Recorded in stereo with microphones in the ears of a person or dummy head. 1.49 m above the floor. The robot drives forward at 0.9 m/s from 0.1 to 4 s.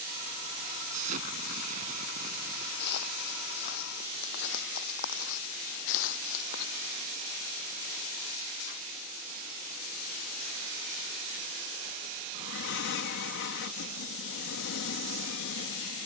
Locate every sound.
0.9 s an explosion: 35° right (ahead or behind); by 2.7 s 40° right (ahead or behind)
2.8 s footsteps: 50° left (ahead or behind); by 6.7 s 65° left (ahead or behind)
12.3 s breathing: 65° left (ahead or behind)